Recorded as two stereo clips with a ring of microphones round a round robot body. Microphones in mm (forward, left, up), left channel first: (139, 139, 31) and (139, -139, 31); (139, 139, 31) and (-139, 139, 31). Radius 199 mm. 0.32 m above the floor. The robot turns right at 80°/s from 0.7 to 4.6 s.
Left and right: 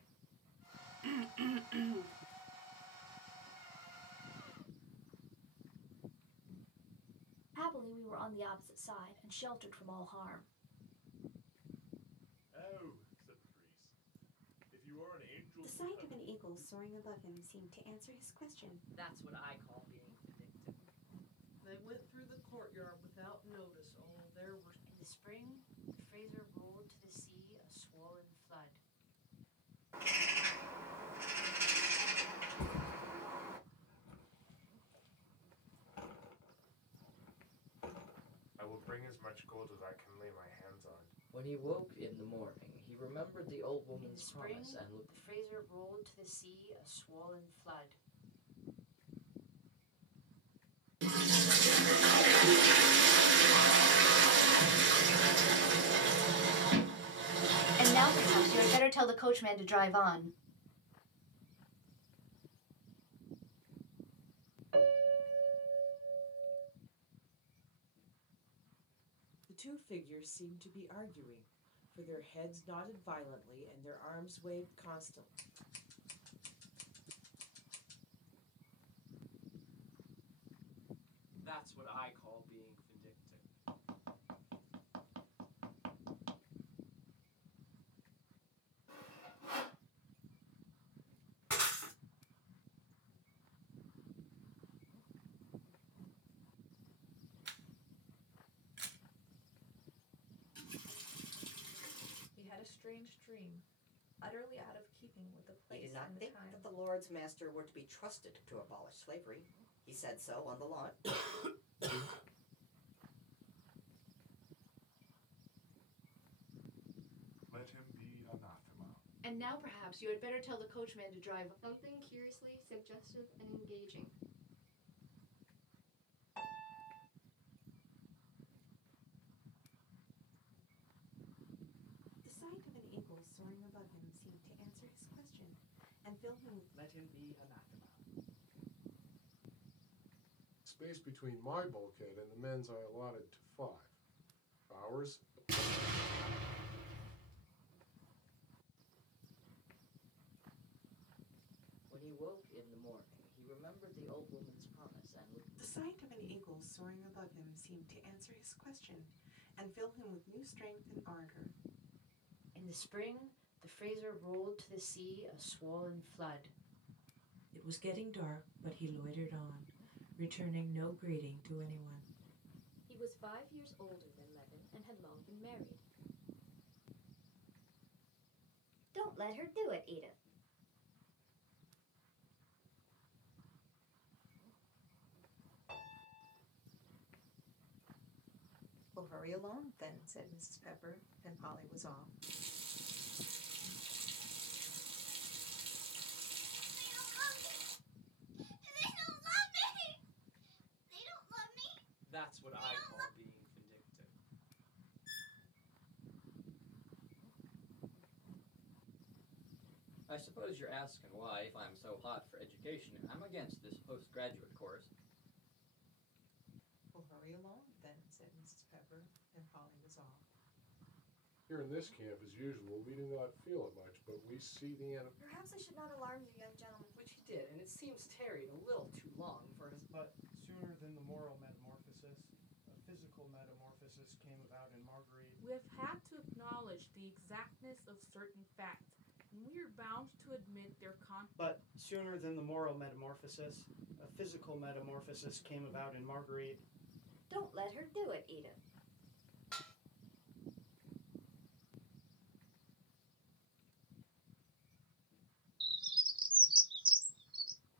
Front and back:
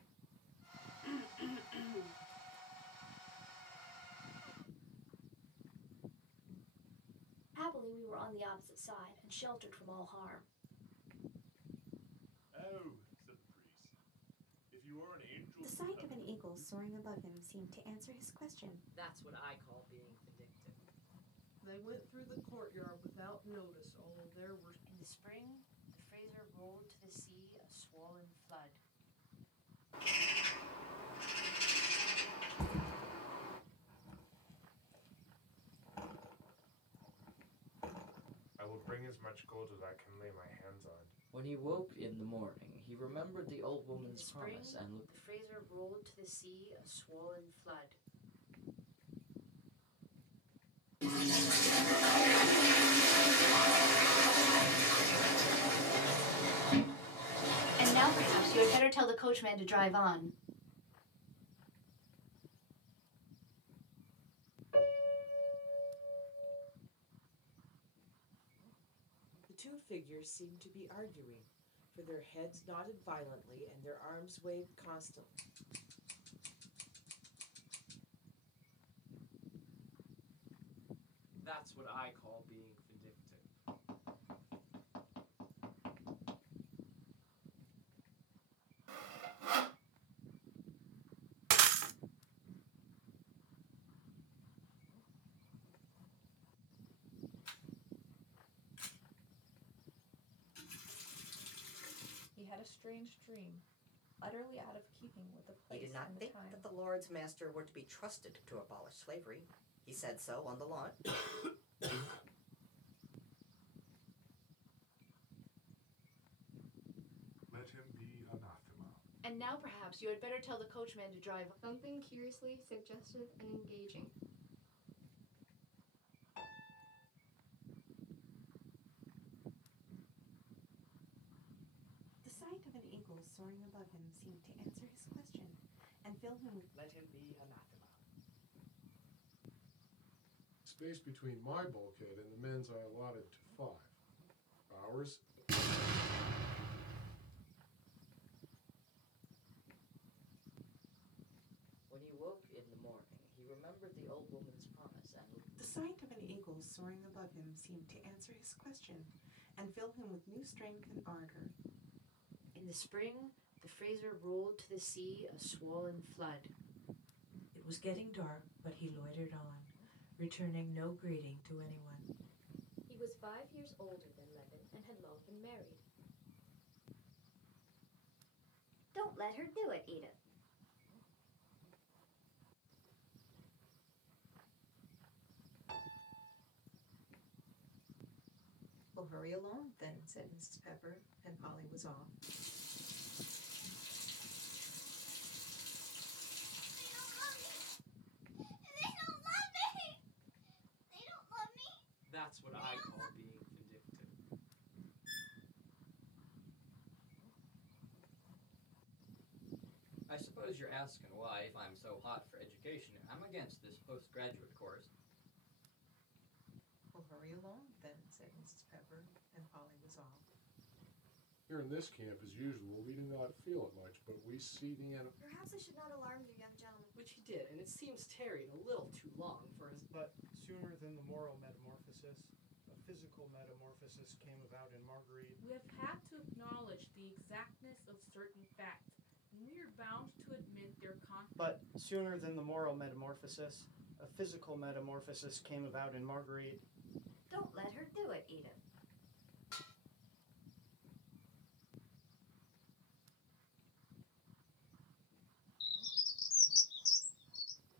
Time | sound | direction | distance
1.0 | throat clearing | 90° right | 0.5 m
7.5 | a woman speaking | 45° left | 1.9 m
12.5 | a man speaking | 155° left | 0.9 m
15.6 | a woman speaking | 120° left | 0.9 m
18.9 | a man speaking | 75° left | 2 m
21.6 | a woman speaking | 75° left | 1.9 m
24.9 | a woman speaking | 55° left | 2.5 m
29.9 | a bird | 25° right | 0.8 m
32.6 | a thud | 80° left | 1.1 m
38.6 | a man speaking | 40° left | 2 m
41.3 | a man speaking | 140° left | 1.0 m
44.0 | a woman speaking | 25° left | 2.5 m
51.0 | a toilet flushing | 80° right | 0.6 m
57.8 | a woman speaking | 30° left | 2.5 m
64.7 | a piano | 55° right | 1.1 m
69.5 | a woman speaking | 45° left | 1.0 m
75.4 | scissors | 50° left | 1.2 m
81.4 | a man speaking | 75° left | 2 m
83.7 | tapping | 50° right | 0.9 m
88.9 | sawing | 165° left | 0.5 m
91.5 | breaking glass | 175° left | 0.5 m
97.5 | a camera shutter | 35° right | 0.9 m
100.4 | a running tap | 15° left | 1.8 m
102.4 | a woman speaking | 60° left | 1.8 m
105.7 | a man speaking | 90° left | 1.0 m
111.0 | a cough | 40° right | 1.3 m
117.5 | a man speaking | 25° left | 2.5 m
119.2 | a woman speaking | 55° left | 1.5 m
121.6 | a woman speaking | 125° right | 1.1 m
126.4 | a piano | 10° left | 1.6 m
132.2 | a woman speaking | 90° left | 1.2 m
136.8 | a man speaking | 35° left | 1.5 m
140.7 | a man speaking | 15° left | 1.4 m
145.5 | an explosion | 135° right | 0.9 m
151.9 | a man speaking | 50° left | 1.4 m
155.6 | a woman speaking | 65° left | 2 m
162.6 | a woman speaking | 175° left | 1.1 m
167.5 | a woman speaking | 35° right | 1.5 m
172.9 | a woman speaking | 50° left | 1.3 m
178.9 | a woman speaking | 75° right | 0.9 m
185.7 | a piano | straight behind | 0.8 m
189.0 | a woman speaking | 10° left | 1.4 m
192.2 | a running tap | 55° right | 0.5 m
196.8 | crying | 50° right | 1.0 m
202.1 | a man speaking | 30° left | 1.9 m
205.1 | a squeak | 65° left | 0.9 m
210.1 | a man speaking | 25° left | 1.5 m
216.9 | a woman speaking | 100° left | 1.3 m
221.5 | a man speaking | 165° left | 0.9 m
225.2 | a woman speaking | 5° left | 1.8 m
227.0 | a man speaking | 165° left | 1.1 m
229.9 | a man speaking | 165° right | 1.0 m
235.4 | a woman speaking | 20° right | 1.0 m
241.4 | a man speaking | 125° left | 0.9 m
247.3 | a woman speaking | 20° right | 1.2 m
249.5 | dishes clattering | 5° left | 1.0 m
255.6 | a bird | 15° right | 0.8 m